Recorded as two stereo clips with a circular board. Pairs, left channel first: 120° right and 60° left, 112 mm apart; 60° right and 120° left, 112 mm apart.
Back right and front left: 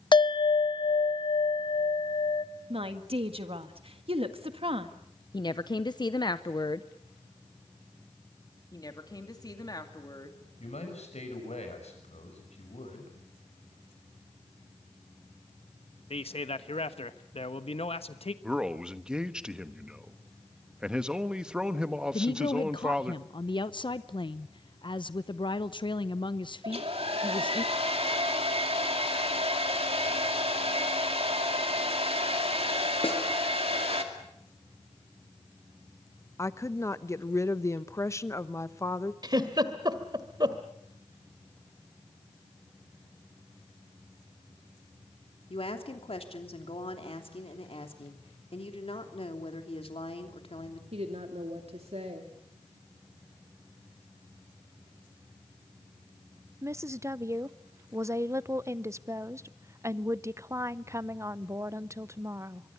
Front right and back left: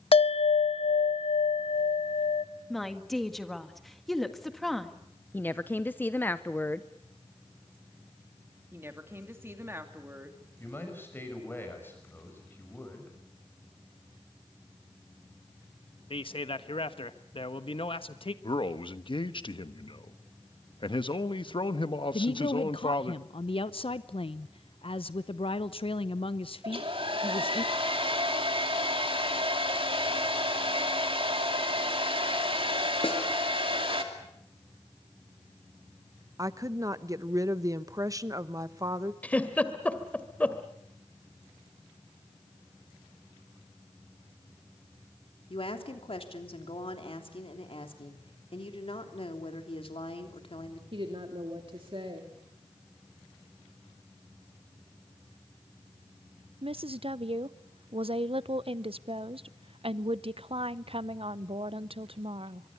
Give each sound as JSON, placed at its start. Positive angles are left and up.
{"t": 0.1, "sound": "a bell", "azimuth_deg": -75, "distance_m": 0.7}
{"t": 2.7, "sound": "a woman speaking", "azimuth_deg": 25, "distance_m": 1.6}
{"t": 5.3, "sound": "a woman speaking", "azimuth_deg": -125, "distance_m": 0.8}
{"t": 8.7, "sound": "a woman speaking", "azimuth_deg": -175, "distance_m": 2.5}
{"t": 10.6, "sound": "a man speaking", "azimuth_deg": -130, "distance_m": 6.0}
{"t": 16.1, "sound": "a man speaking", "azimuth_deg": -95, "distance_m": 1.2}
{"t": 18.4, "sound": "a man speaking", "azimuth_deg": -25, "distance_m": 1.1}
{"t": 22.1, "sound": "a woman speaking", "azimuth_deg": -80, "distance_m": 0.7}
{"t": 26.6, "sound": "a hair dryer", "azimuth_deg": 85, "distance_m": 2.5}
{"t": 33.0, "sound": "a snare drum", "azimuth_deg": -90, "distance_m": 5.0}
{"t": 36.4, "sound": "a woman speaking", "azimuth_deg": 175, "distance_m": 0.9}
{"t": 39.2, "sound": "a giggle", "azimuth_deg": 15, "distance_m": 1.6}
{"t": 45.5, "sound": "a woman speaking", "azimuth_deg": -90, "distance_m": 3.0}
{"t": 50.9, "sound": "a woman speaking", "azimuth_deg": 85, "distance_m": 2.0}
{"t": 56.6, "sound": "a woman speaking", "azimuth_deg": 120, "distance_m": 0.6}